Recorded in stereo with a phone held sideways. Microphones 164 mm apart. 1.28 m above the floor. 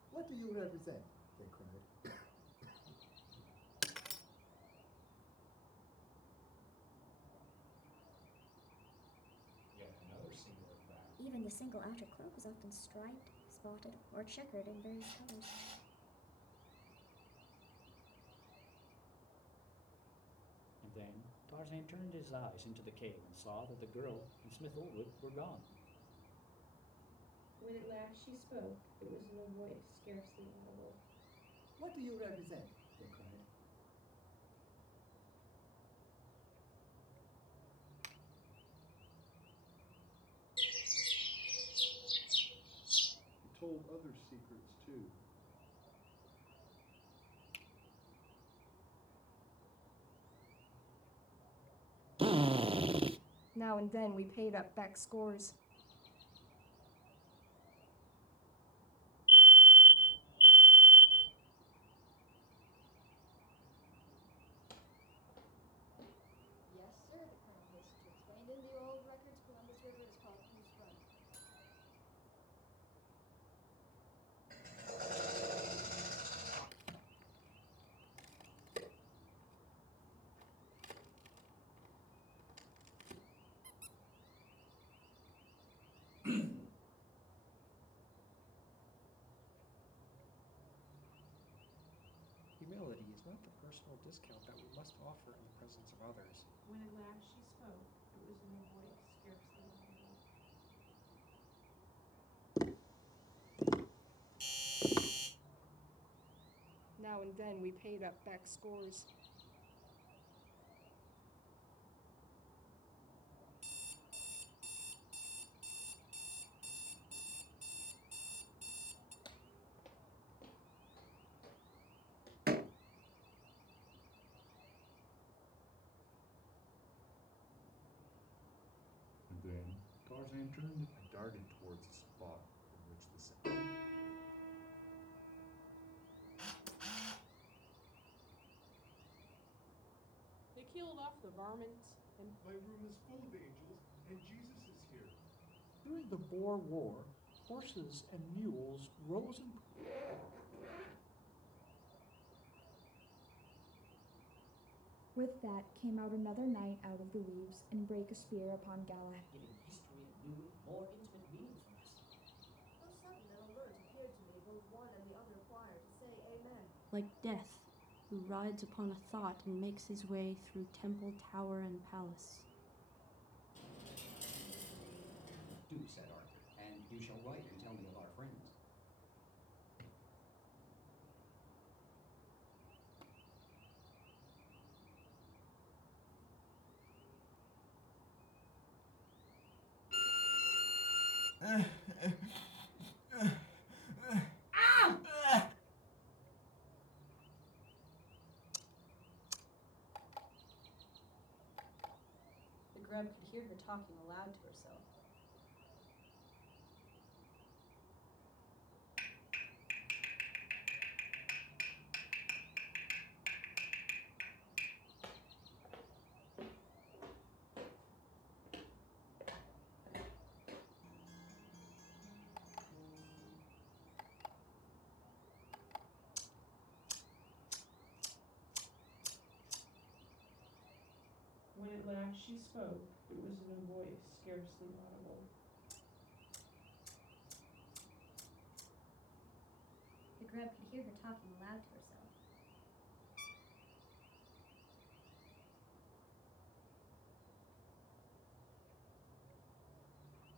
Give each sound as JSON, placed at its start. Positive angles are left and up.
{"t": 0.1, "sound": "a man speaking", "side_deg": 25, "distance_m": 3.0}
{"t": 2.0, "sound": "a cough", "side_deg": -75, "distance_m": 3.0}
{"t": 3.8, "sound": "breaking glass", "side_deg": 0, "distance_m": 1.8}
{"t": 9.7, "sound": "a man speaking", "side_deg": -30, "distance_m": 5.5}
{"t": 11.2, "sound": "a woman speaking", "side_deg": 75, "distance_m": 1.5}
{"t": 15.0, "sound": "a camera shutter", "side_deg": -35, "distance_m": 3.0}
{"t": 20.8, "sound": "a man speaking", "side_deg": 45, "distance_m": 1.9}
{"t": 27.6, "sound": "a woman speaking", "side_deg": -70, "distance_m": 4.5}
{"t": 31.8, "sound": "a man speaking", "side_deg": -30, "distance_m": 3.0}
{"t": 38.0, "sound": "a finger snap", "side_deg": -45, "distance_m": 1.1}
{"t": 40.6, "sound": "a bird", "side_deg": 30, "distance_m": 1.5}
{"t": 43.4, "sound": "a man speaking", "side_deg": 10, "distance_m": 2.0}
{"t": 47.5, "sound": "a finger snap", "side_deg": 40, "distance_m": 1.0}
{"t": 52.2, "sound": "a drill", "side_deg": -35, "distance_m": 0.5}
{"t": 53.5, "sound": "a woman speaking", "side_deg": 15, "distance_m": 1.1}
{"t": 59.3, "sound": "a fire alarm", "side_deg": 25, "distance_m": 1.2}
{"t": 64.7, "sound": "footsteps", "side_deg": 60, "distance_m": 2.5}
{"t": 66.7, "sound": "a woman speaking", "side_deg": 35, "distance_m": 3.0}
{"t": 71.3, "sound": "a buzzer", "side_deg": 70, "distance_m": 5.5}
{"t": 74.5, "sound": "a drill", "side_deg": -55, "distance_m": 5.5}
{"t": 76.7, "sound": "a crack", "side_deg": -50, "distance_m": 2.0}
{"t": 83.6, "sound": "a squeak", "side_deg": -50, "distance_m": 1.0}
{"t": 86.2, "sound": "throat clearing", "side_deg": -15, "distance_m": 7.5}
{"t": 92.6, "sound": "a man speaking", "side_deg": 60, "distance_m": 1.4}
{"t": 96.7, "sound": "a woman speaking", "side_deg": 0, "distance_m": 8.5}
{"t": 102.6, "sound": "tapping", "side_deg": 20, "distance_m": 1.1}
{"t": 104.4, "sound": "a doorbell", "side_deg": 60, "distance_m": 7.5}
{"t": 107.0, "sound": "a woman speaking", "side_deg": -50, "distance_m": 0.6}
{"t": 113.6, "sound": "an alarm clock", "side_deg": -45, "distance_m": 1.7}
{"t": 119.2, "sound": "footsteps", "side_deg": 30, "distance_m": 1.4}
{"t": 122.5, "sound": "a door slam", "side_deg": -75, "distance_m": 1.1}
{"t": 129.3, "sound": "a man speaking", "side_deg": 70, "distance_m": 2.5}
{"t": 130.9, "sound": "a man speaking", "side_deg": -20, "distance_m": 2.5}
{"t": 133.4, "sound": "a piano", "side_deg": 60, "distance_m": 9.0}
{"t": 136.4, "sound": "a camera shutter", "side_deg": 5, "distance_m": 3.0}
{"t": 140.6, "sound": "a woman speaking", "side_deg": -30, "distance_m": 1.9}
{"t": 142.4, "sound": "a man speaking", "side_deg": 60, "distance_m": 9.5}
{"t": 145.8, "sound": "a man speaking", "side_deg": 35, "distance_m": 1.7}
{"t": 149.7, "sound": "a zipper", "side_deg": 5, "distance_m": 5.5}
{"t": 155.2, "sound": "a woman speaking", "side_deg": -55, "distance_m": 1.0}
{"t": 159.3, "sound": "a man speaking", "side_deg": -40, "distance_m": 4.0}
{"t": 162.8, "sound": "a woman speaking", "side_deg": 25, "distance_m": 4.5}
{"t": 166.9, "sound": "a woman speaking", "side_deg": -20, "distance_m": 1.1}
{"t": 173.6, "sound": "a dropped coin", "side_deg": 50, "distance_m": 3.5}
{"t": 175.7, "sound": "a man speaking", "side_deg": 45, "distance_m": 3.5}
{"t": 179.8, "sound": "a drawer", "side_deg": -60, "distance_m": 4.5}
{"t": 183.0, "sound": "tapping", "side_deg": -30, "distance_m": 1.5}
{"t": 189.9, "sound": "a violin", "side_deg": 60, "distance_m": 0.7}
{"t": 191.4, "sound": "crying", "side_deg": 40, "distance_m": 1.5}
{"t": 194.5, "sound": "a shout", "side_deg": 65, "distance_m": 1.7}
{"t": 198.5, "sound": "ticking", "side_deg": -20, "distance_m": 1.1}
{"t": 199.9, "sound": "an alarm clock", "side_deg": 40, "distance_m": 3.0}
{"t": 202.8, "sound": "a woman speaking", "side_deg": 25, "distance_m": 3.0}
{"t": 209.0, "sound": "a clap", "side_deg": 60, "distance_m": 1.9}
{"t": 215.0, "sound": "footsteps", "side_deg": 5, "distance_m": 4.5}
{"t": 220.8, "sound": "a guitar", "side_deg": 40, "distance_m": 4.0}
{"t": 222.4, "sound": "an alarm clock", "side_deg": 50, "distance_m": 1.4}
{"t": 226.2, "sound": "ticking", "side_deg": 45, "distance_m": 3.0}
{"t": 231.6, "sound": "a woman speaking", "side_deg": -45, "distance_m": 3.5}
{"t": 235.7, "sound": "ticking", "side_deg": 65, "distance_m": 5.0}
{"t": 240.2, "sound": "a woman speaking", "side_deg": -10, "distance_m": 6.0}
{"t": 243.2, "sound": "a trumpet", "side_deg": 55, "distance_m": 0.6}